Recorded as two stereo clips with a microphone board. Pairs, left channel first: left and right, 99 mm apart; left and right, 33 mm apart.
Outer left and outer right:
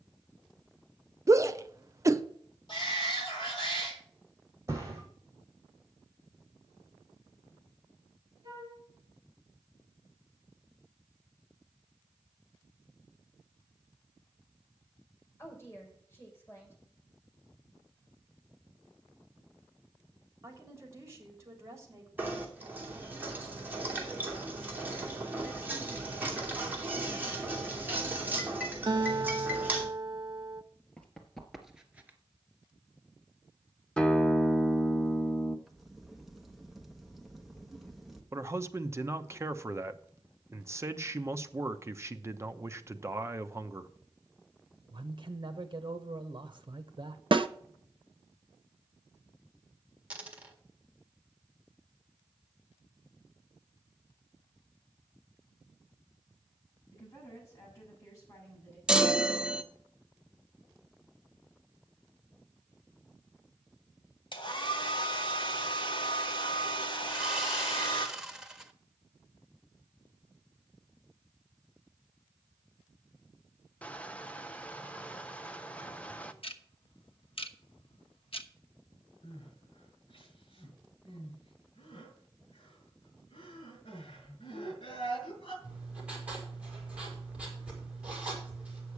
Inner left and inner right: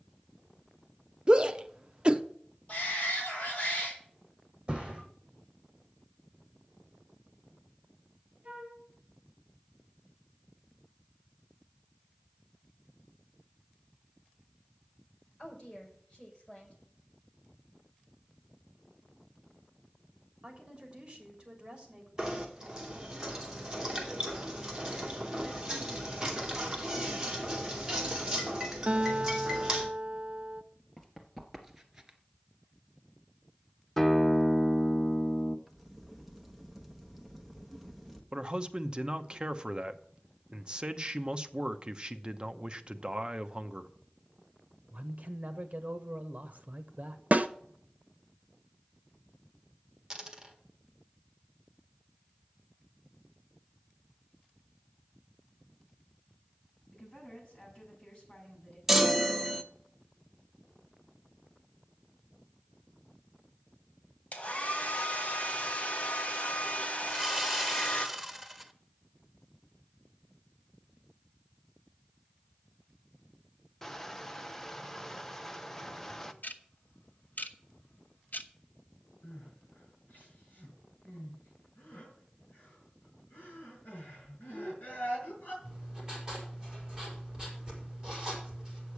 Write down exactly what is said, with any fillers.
Oh dear, she exclaimed. I can introduce you to a dressmaker. But her husband did not care for that, and said she must work if she did not wish to die of hunger. One can never get over a loss like that. The Confederates, after the fierce fighting of the day.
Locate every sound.
1.3 s a shout: 30° right (ahead or behind), 0.7 m
2.7 s a shout: 50° left (ahead or behind), 5 m
4.7 s a thud: 30° right (ahead or behind), 3.5 m
8.4 s a flute: 45° right (ahead or behind), 3.5 m
15.4 s a woman speaking: 25° left (ahead or behind), 5.5 m
20.4 s a woman speaking: 30° right (ahead or behind), 3.5 m
22.2 s knocking: 20° right (ahead or behind), 2.5 m
28.9 s a guitar: 45° right (ahead or behind), 0.8 m
31.0 s running footsteps: 10° left (ahead or behind), 1.9 m; by 32.2 s 20° right (ahead or behind), 1.3 m
34.0 s a guitar: 10° left (ahead or behind), 0.8 m
35.7 s a crack: centre (ahead or behind), 1.3 m
38.3 s a man speaking: 30° right (ahead or behind), 0.8 m
44.9 s a man speaking: 50° right (ahead or behind), 1.1 m
47.3 s a snare drum: 55° right (ahead or behind), 0.6 m
50.1 s a dropped coin: 15° right (ahead or behind), 1.6 m
56.9 s a woman speaking: 30° left (ahead or behind), 8 m
58.9 s a chime: 10° right (ahead or behind), 0.9 m
64.3 s a hair dryer: 50° left (ahead or behind), 1.5 m
67.1 s sawing: 5° right (ahead or behind), 1.0 m
73.8 s crushing: 15° left (ahead or behind), 0.7 m
76.4 s ticking: 65° left (ahead or behind), 0.9 m
79.2 s crying: 55° left (ahead or behind), 6 m
85.6 s writing: 15° right (ahead or behind), 5.5 m